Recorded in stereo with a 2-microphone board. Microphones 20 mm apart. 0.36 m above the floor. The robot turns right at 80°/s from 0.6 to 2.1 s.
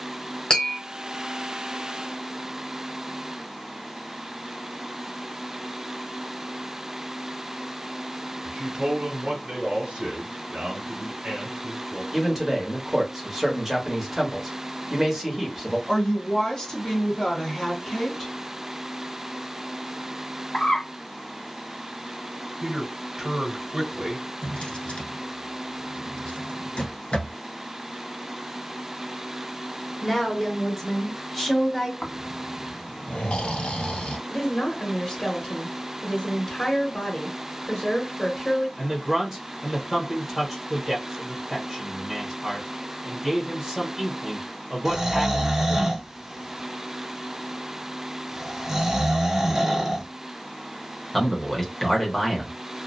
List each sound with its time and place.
0.5 s tapping: 45° left (ahead or behind), 1.3 m
8.4 s a man speaking: 50° right (ahead or behind), 1.1 m
12.1 s a man speaking: 5° right (ahead or behind), 0.9 m
15.9 s a woman speaking: 35° left (ahead or behind), 1.4 m
20.5 s a bird: 75° left (ahead or behind), 0.7 m
22.6 s a man speaking: 15° right (ahead or behind), 1.3 m
24.4 s a drawer: 65° left (ahead or behind), 1.0 m
30.0 s a woman speaking: 20° left (ahead or behind), 1.3 m
32.0 s snoring: 80° left, 0.6 m
34.3 s a woman speaking: 40° left (ahead or behind), 1.1 m
38.8 s a man speaking: 5° right (ahead or behind), 1.1 m
44.9 s snoring: 25° right (ahead or behind), 0.5 m
51.1 s a man speaking: 25° left (ahead or behind), 0.8 m